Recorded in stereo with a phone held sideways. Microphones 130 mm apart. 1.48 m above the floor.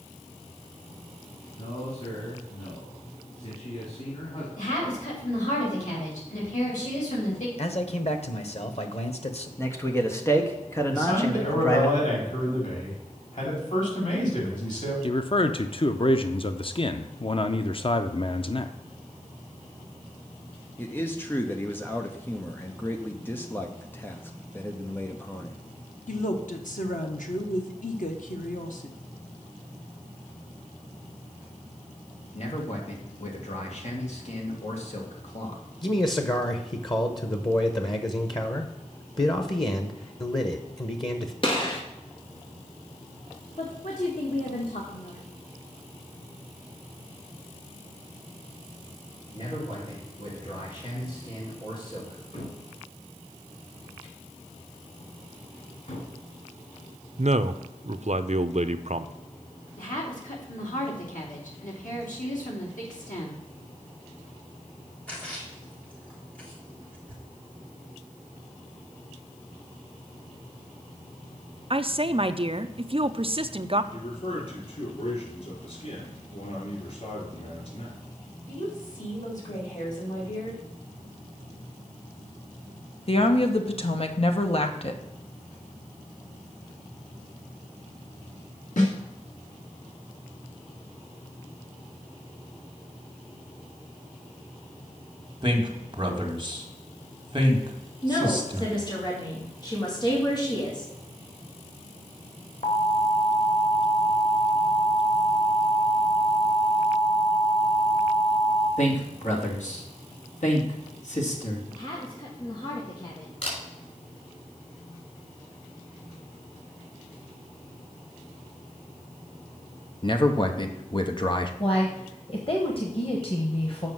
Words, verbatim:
No, sir, no. Since she has seen her husband. The hat was cut from the heart of the cabbage, and a pair of shoes from the thick... As I came back to myself, I glanced at... Next we get a steak, cut a notch, and drive... at anchor in the bay had at first amazed him as he said... He referred to two abrasions of the skin, one on either side of the man's neck. It is true that he was out of humor and greatly disliked the task that had been laid upon him. He looked at Sir Andrew with eager curiosity. Never wipe it with a dry chamois skin or silk cloth. Give me a cigar, he called to the boy at the magazine counter, bit off the end, and lit it, and began to... But what do you think we have been talking about? Never wipe it with a dry chamois skin or silk. No, replied the old lady promptly. The hat was cut from the heart of the cabbage, and a pair of shoes from the thick stem. I say, my dear, if you will persist in go- He referred to two abrasions of the skin, one on either side of the man's neck. Do you see those gray hairs in my beard? The Army of the Potomac never lacked it. Think, brothers. Think, no, sister. Said Mister Redmayne. She must stay where she is. Think, brothers. Think, sister. The hat was cut from the heart of the cabbage. Never wipe it with a dry... Why, if they were to guillotine me for...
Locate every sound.
1.6 s a man speaking: 60° left (ahead or behind), 2.5 m
4.6 s a woman speaking: 75° left (ahead or behind), 3.5 m
7.6 s a man speaking: 55° left (ahead or behind), 1.0 m
9.6 s a man speaking: 20° left (ahead or behind), 1.4 m
10.9 s a man speaking: 70° left (ahead or behind), 4.5 m
15.0 s a man speaking: 45° left (ahead or behind), 0.5 m
20.8 s a man speaking: 15° left (ahead or behind), 0.8 m
26.1 s a woman speaking: 80° left, 1.1 m
32.3 s a man speaking: 60° left (ahead or behind), 2 m
35.8 s a man speaking: 35° left (ahead or behind), 0.8 m
41.4 s a gunshot: 40° left (ahead or behind), 1.8 m
43.6 s a woman speaking: 75° left (ahead or behind), 1.5 m
49.3 s a man speaking: 40° left (ahead or behind), 3.5 m
52.3 s a cupboard door: 60° left (ahead or behind), 4.5 m
57.2 s a man speaking: 60° right (ahead or behind), 0.5 m
59.8 s a woman speaking: 80° left, 3 m
65.1 s a splash: 10° left (ahead or behind), 3.5 m
71.7 s a woman speaking: 45° right (ahead or behind), 0.5 m
73.9 s a man speaking: 60° left (ahead or behind), 4.5 m
78.5 s a woman speaking: 75° left (ahead or behind), 4 m
83.1 s a woman speaking: 50° left (ahead or behind), 1.0 m
88.8 s a snare drum: 75° left (ahead or behind), 2 m
95.4 s a man speaking: 35° right (ahead or behind), 1.8 m
98.0 s a woman speaking: 35° left (ahead or behind), 3 m
102.6 s an alarm: 70° left (ahead or behind), 2.0 m
108.8 s a man speaking: 65° left (ahead or behind), 2.5 m
111.7 s a woman speaking: 35° left (ahead or behind), 1.6 m
113.4 s a camera shutter: 55° left (ahead or behind), 3.5 m
120.0 s a man speaking: 40° left (ahead or behind), 0.9 m
121.6 s a woman speaking: 45° left (ahead or behind), 1.1 m